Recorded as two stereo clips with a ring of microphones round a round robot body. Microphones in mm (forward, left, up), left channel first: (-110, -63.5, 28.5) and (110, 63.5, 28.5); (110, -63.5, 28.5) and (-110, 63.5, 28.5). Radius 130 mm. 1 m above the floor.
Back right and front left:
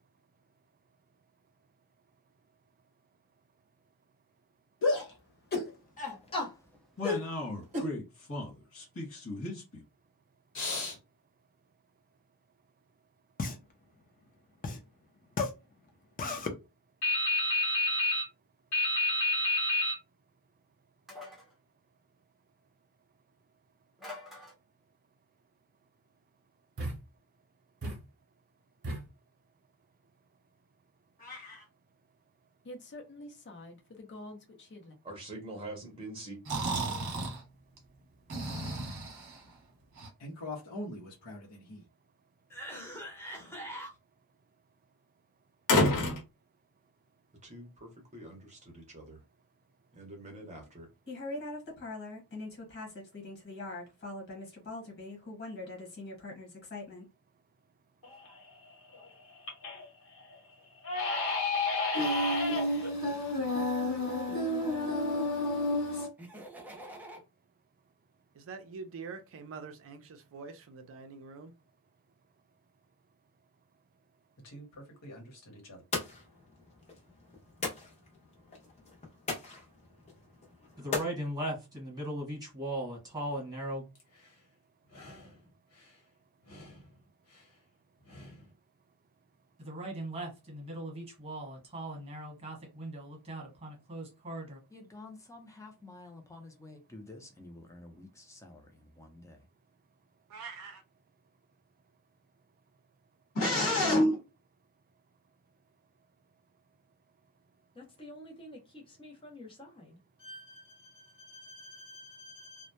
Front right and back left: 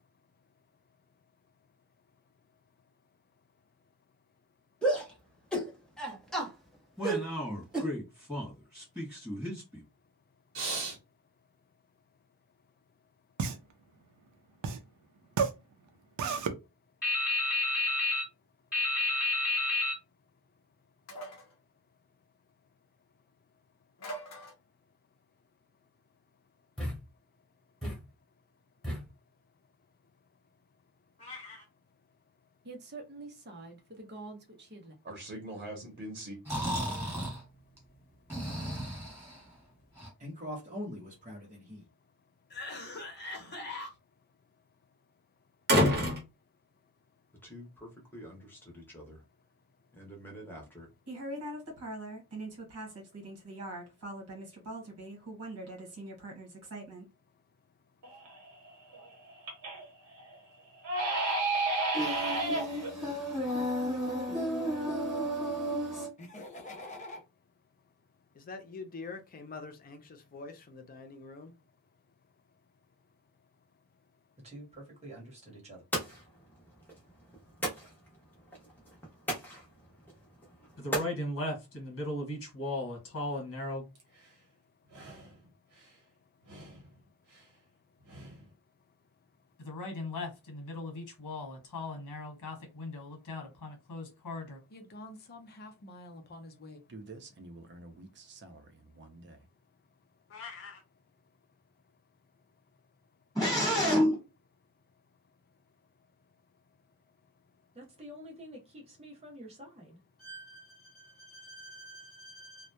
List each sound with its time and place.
4.8 s a shout: 115° right, 1.3 m; by 7.9 s 65° left, 0.8 m
7.0 s a man speaking: 125° right, 1.6 m
10.6 s breathing: straight behind, 1.0 m
13.4 s a pop: 155° left, 0.5 m
17.0 s dripping: 125° right, 1.4 m
21.1 s dishes clattering: 60° right, 0.7 m
26.8 s a thud: 60° left, 0.9 m
31.2 s a cat meowing: 95° right, 1.2 m
32.6 s a woman speaking: 175° right, 0.7 m
35.0 s a man speaking: 95° left, 0.7 m
36.5 s snoring: 70° left, 1.0 m
40.2 s a man speaking: 150° right, 0.8 m
42.5 s a cough: 70° right, 0.9 m
45.7 s a door slam: 155° right, 0.9 m
47.3 s a man speaking: 40° left, 0.9 m
51.1 s a woman speaking: 165° left, 1.3 m
58.0 s a baby crying: 175° left, 1.1 m
61.9 s singing: 120° right, 1.4 m
66.2 s laughter: 50° right, 0.7 m
68.3 s a man speaking: 20° left, 0.5 m
74.4 s a man speaking: 145° right, 1.1 m
75.9 s hammering: 110° right, 0.6 m
80.8 s a man speaking: 45° right, 1.3 m
84.0 s breathing: 170° left, 1.1 m
89.6 s a man speaking: 40° right, 1.1 m
94.7 s a woman speaking: 75° right, 0.6 m
96.9 s a man speaking: 135° left, 0.6 m
100.3 s a cat meowing: 10° left, 0.5 m
103.3 s a scream: 120° right, 1.3 m
107.8 s a woman speaking: 175° left, 0.7 m
110.2 s a violin: 120° right, 1.3 m